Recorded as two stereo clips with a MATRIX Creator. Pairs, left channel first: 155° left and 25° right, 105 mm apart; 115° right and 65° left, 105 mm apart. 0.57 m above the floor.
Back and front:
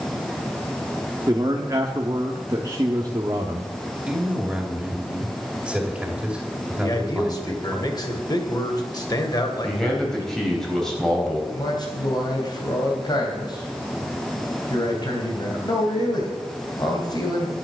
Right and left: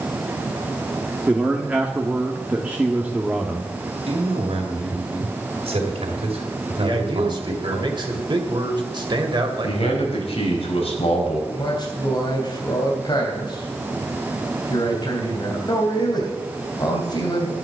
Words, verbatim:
We learned afterward that she was the runner. Do you know around the said the ideal speaker makes the big words stand out like he handed the key to a small book. Watch blind for all times. You're right, turning around. No, really. I'm feeling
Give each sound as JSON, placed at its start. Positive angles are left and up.
{"t": 1.3, "sound": "a man speaking", "azimuth_deg": 0, "distance_m": 1.1}
{"t": 4.0, "sound": "a man speaking", "azimuth_deg": 55, "distance_m": 2.0}
{"t": 6.8, "sound": "a man speaking", "azimuth_deg": 110, "distance_m": 2.5}
{"t": 9.6, "sound": "a man speaking", "azimuth_deg": -120, "distance_m": 4.0}
{"t": 11.5, "sound": "a man speaking", "azimuth_deg": -155, "distance_m": 3.0}